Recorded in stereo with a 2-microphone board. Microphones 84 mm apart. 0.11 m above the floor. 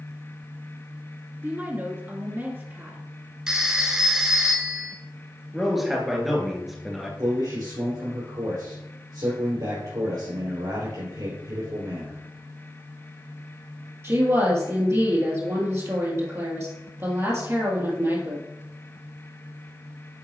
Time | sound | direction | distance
1.4 | a woman speaking | 25° right (ahead or behind) | 1.3 m
3.5 | a phone ringing | 10° right (ahead or behind) | 0.8 m
5.5 | a man speaking | centre (ahead or behind) | 1.9 m
7.2 | a man speaking | 55° right (ahead or behind) | 2.5 m
14.0 | a woman speaking | 35° right (ahead or behind) | 2.5 m